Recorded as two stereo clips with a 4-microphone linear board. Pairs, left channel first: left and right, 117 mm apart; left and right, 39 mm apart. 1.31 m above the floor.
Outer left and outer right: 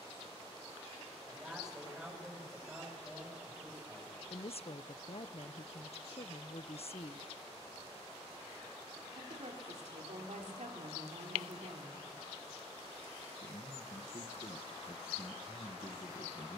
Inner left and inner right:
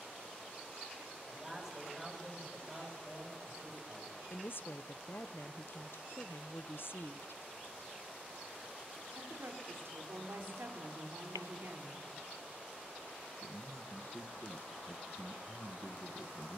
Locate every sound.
1.3 s a man speaking: 10° right (ahead or behind), 6 m
4.3 s a woman speaking: 60° left (ahead or behind), 0.6 m
9.1 s a woman speaking: 80° right, 3.5 m
13.4 s a man speaking: 55° left (ahead or behind), 1.5 m